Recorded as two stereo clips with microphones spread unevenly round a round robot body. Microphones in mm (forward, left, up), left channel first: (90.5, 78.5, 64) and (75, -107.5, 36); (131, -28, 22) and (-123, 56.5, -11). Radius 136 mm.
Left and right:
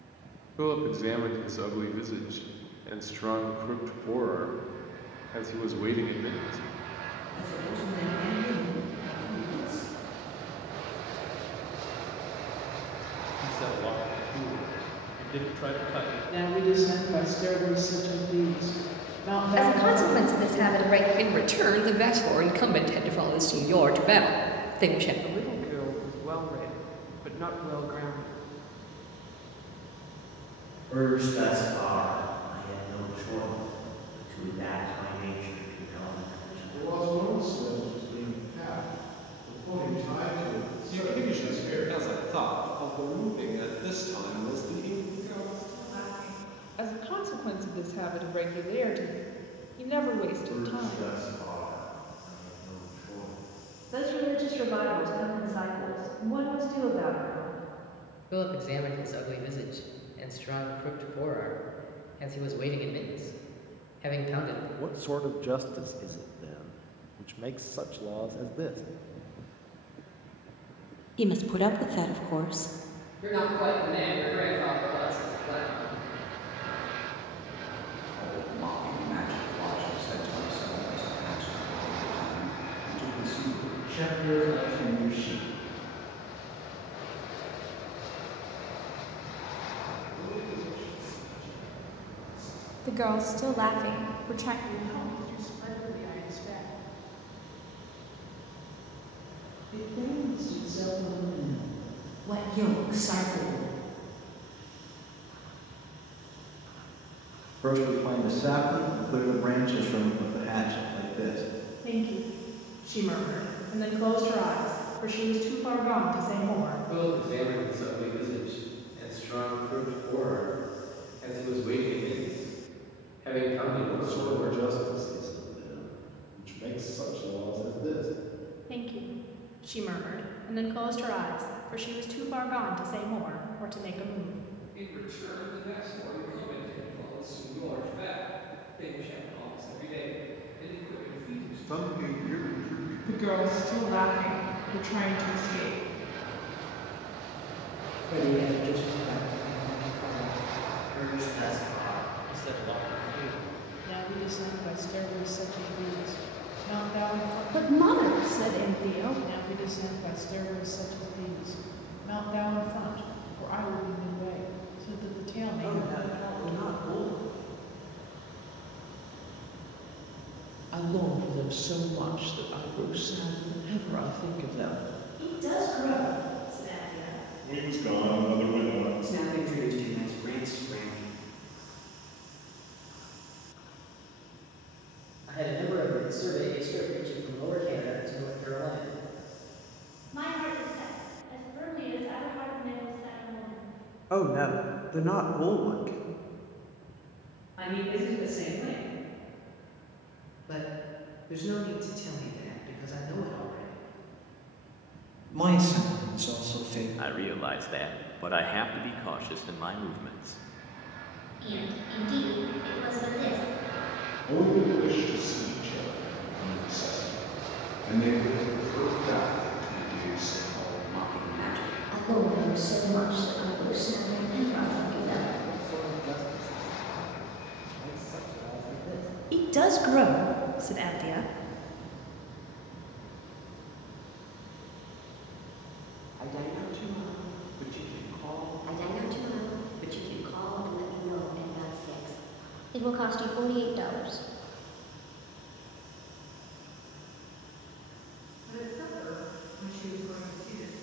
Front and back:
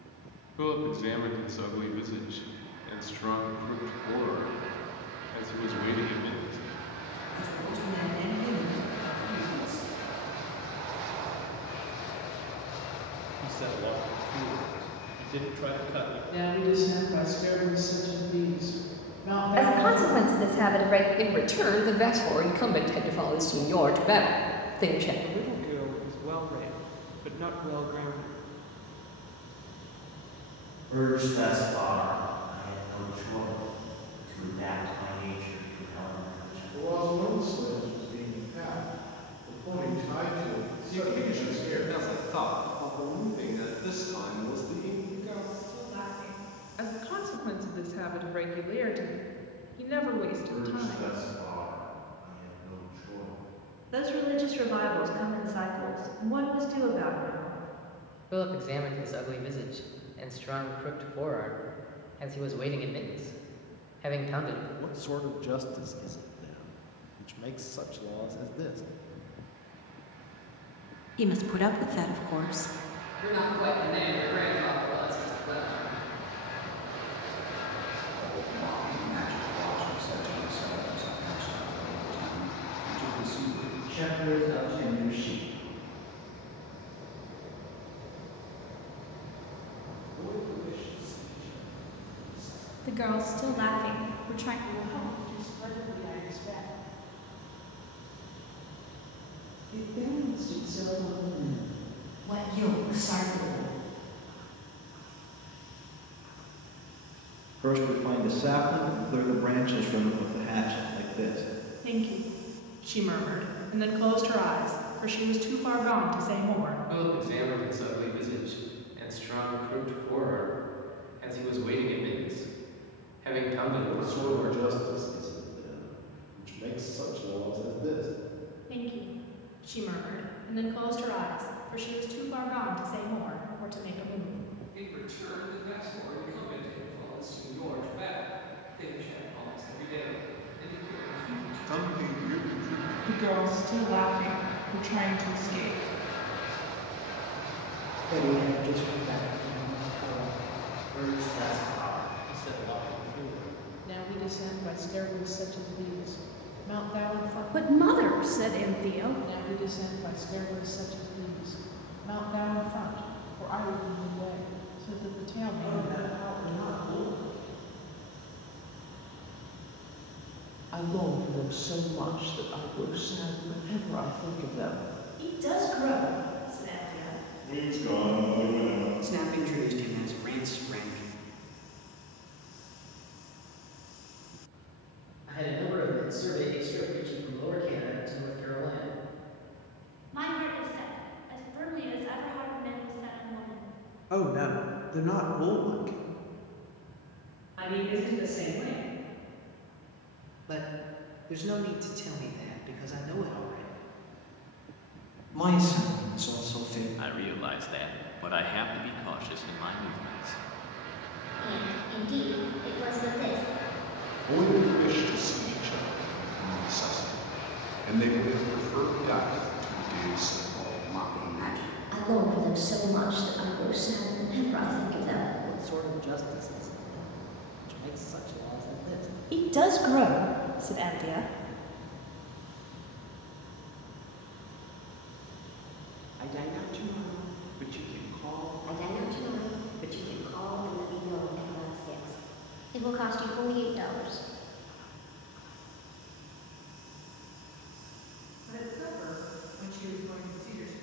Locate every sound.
0.6 s a man speaking: 25° right, 0.8 m
7.3 s a man speaking: 165° left, 2 m
13.4 s a man speaking: straight behind, 0.8 m
16.3 s a woman speaking: straight ahead, 3 m
19.6 s a woman speaking: 70° left, 0.8 m
21.2 s a man speaking: 100° right, 0.6 m
25.2 s a woman speaking: 160° right, 0.6 m
30.9 s a man speaking: straight behind, 3 m
36.7 s a man speaking: 135° right, 2 m
40.9 s a man speaking: 45° right, 1.2 m
45.1 s a woman speaking: 135° right, 1.9 m
46.8 s a woman speaking: 25° left, 0.9 m
50.5 s a man speaking: 160° left, 1.3 m
53.9 s a woman speaking: 165° right, 1.2 m
58.3 s a man speaking: 75° left, 0.8 m
64.8 s a man speaking: 30° right, 0.5 m
71.2 s a woman speaking: 20° left, 0.6 m
73.2 s a man speaking: 160° right, 2.5 m
78.2 s a man speaking: 165° right, 1.1 m
83.9 s a man speaking: 70° right, 3 m
90.1 s a man speaking: 150° right, 2 m
92.8 s a woman speaking: 45° right, 0.7 m
94.7 s a woman speaking: 95° right, 1.6 m
99.7 s a woman speaking: 145° right, 1.6 m
102.3 s a woman speaking: 30° right, 1.4 m
107.6 s a man speaking: 155° right, 0.9 m
111.8 s a woman speaking: 165° left, 0.9 m
116.9 s a man speaking: 165° left, 1.6 m
123.8 s a man speaking: 150° right, 1.9 m
128.7 s a woman speaking: 20° right, 1.1 m
134.7 s a man speaking: 175° left, 2.5 m
141.7 s a man speaking: 170° left, 1.0 m
143.1 s a woman speaking: 120° left, 1.0 m
148.1 s a man speaking: 145° right, 1.6 m
150.9 s a man speaking: 95° right, 2 m
152.3 s a man speaking: 70° right, 1.1 m
153.9 s a woman speaking: 45° left, 0.8 m
157.5 s a woman speaking: 150° right, 0.6 m
159.2 s a woman speaking: 55° left, 1.0 m
165.6 s a woman speaking: 25° right, 2 m
170.7 s a man speaking: 100° right, 1.0 m
175.2 s a woman speaking: 150° right, 2.5 m
177.4 s a man speaking: 80° right, 2.0 m
179.0 s a man speaking: 160° left, 1.2 m
185.3 s a man speaking: 35° right, 2.5 m
190.1 s a woman speaking: 160° left, 1.6 m
194.1 s a woman speaking: straight ahead, 0.8 m
197.6 s a man speaking: 165° left, 1.8 m
200.5 s a man speaking: 140° left, 0.7 m
205.3 s a man speaking: 45° right, 1.2 m
207.0 s a man speaking: straight ahead, 0.7 m
211.4 s a woman speaking: 115° right, 2 m
214.3 s a man speaking: 145° left, 1.1 m
220.5 s a man speaking: 100° right, 0.9 m
221.9 s a man speaking: 150° right, 1.5 m
225.4 s a man speaking: 170° right, 0.9 m
229.3 s a woman speaking: 130° right, 0.6 m
236.2 s a woman speaking: 160° right, 1.0 m
238.6 s a woman speaking: 85° right, 1.7 m
242.7 s a woman speaking: 35° right, 1.2 m
248.5 s a woman speaking: 160° right, 1.9 m